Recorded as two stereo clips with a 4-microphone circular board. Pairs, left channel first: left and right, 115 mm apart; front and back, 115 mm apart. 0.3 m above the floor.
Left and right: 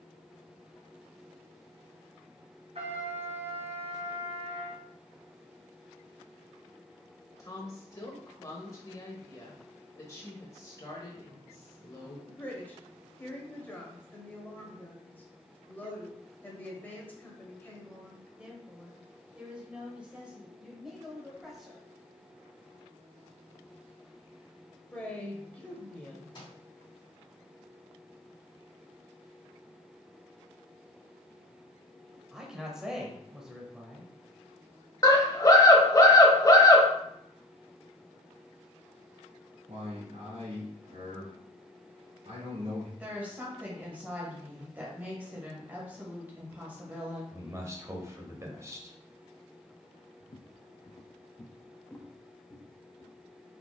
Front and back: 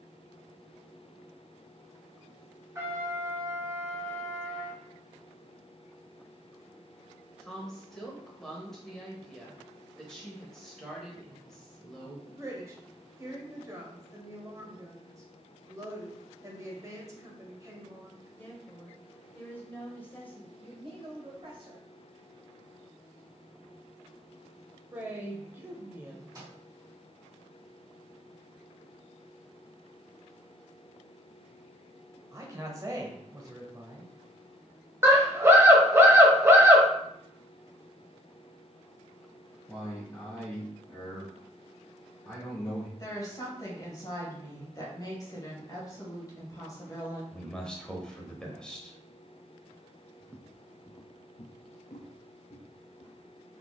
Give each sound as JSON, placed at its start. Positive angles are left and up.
{"t": 2.8, "sound": "a trumpet", "azimuth_deg": -115, "distance_m": 2.0}
{"t": 7.4, "sound": "a woman speaking", "azimuth_deg": 80, "distance_m": 1.0}
{"t": 12.2, "sound": "a woman speaking", "azimuth_deg": 150, "distance_m": 1.0}
{"t": 18.4, "sound": "a woman speaking", "azimuth_deg": -30, "distance_m": 0.9}
{"t": 20.6, "sound": "a woman speaking", "azimuth_deg": -175, "distance_m": 1.4}
{"t": 24.9, "sound": "a man speaking", "azimuth_deg": 145, "distance_m": 0.9}
{"t": 26.3, "sound": "a microwave", "azimuth_deg": 130, "distance_m": 2.0}
{"t": 32.3, "sound": "a man speaking", "azimuth_deg": -170, "distance_m": 0.9}
{"t": 35.0, "sound": "a scream", "azimuth_deg": 125, "distance_m": 1.1}
{"t": 39.7, "sound": "a man speaking", "azimuth_deg": -80, "distance_m": 1.6}
{"t": 43.0, "sound": "a woman speaking", "azimuth_deg": -25, "distance_m": 1.7}
{"t": 47.3, "sound": "a man speaking", "azimuth_deg": -75, "distance_m": 0.9}
{"t": 50.2, "sound": "footsteps", "azimuth_deg": 110, "distance_m": 0.6}